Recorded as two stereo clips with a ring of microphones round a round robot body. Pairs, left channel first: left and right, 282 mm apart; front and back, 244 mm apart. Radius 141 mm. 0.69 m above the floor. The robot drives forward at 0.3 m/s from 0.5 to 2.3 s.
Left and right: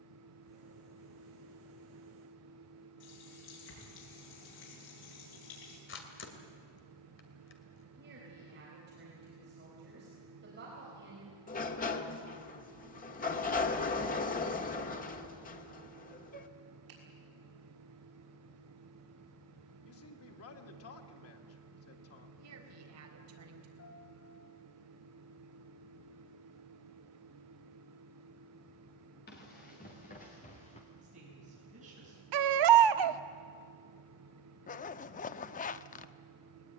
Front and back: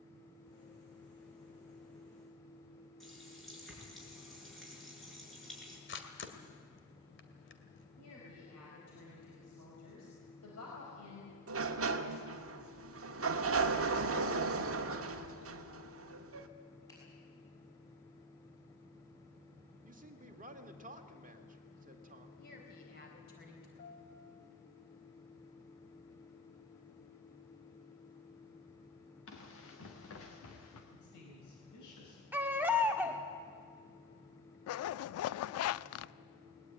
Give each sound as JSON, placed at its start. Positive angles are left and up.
{"t": 3.0, "sound": "a running tap", "azimuth_deg": 90, "distance_m": 7.0}
{"t": 5.9, "sound": "a camera shutter", "azimuth_deg": 40, "distance_m": 2.5}
{"t": 8.0, "sound": "a woman speaking", "azimuth_deg": -35, "distance_m": 4.5}
{"t": 11.5, "sound": "a sliding door", "azimuth_deg": 150, "distance_m": 1.3}
{"t": 16.9, "sound": "a finger snap", "azimuth_deg": -80, "distance_m": 6.0}
{"t": 19.8, "sound": "a man speaking", "azimuth_deg": 125, "distance_m": 2.0}
{"t": 22.4, "sound": "a woman speaking", "azimuth_deg": -60, "distance_m": 4.0}
{"t": 23.8, "sound": "a piano", "azimuth_deg": 45, "distance_m": 3.0}
{"t": 29.3, "sound": "running footsteps", "azimuth_deg": 30, "distance_m": 4.0}
{"t": 30.9, "sound": "a woman speaking", "azimuth_deg": -25, "distance_m": 10.0}
{"t": 32.3, "sound": "a baby crying", "azimuth_deg": -95, "distance_m": 0.8}
{"t": 34.7, "sound": "a zipper", "azimuth_deg": 25, "distance_m": 0.5}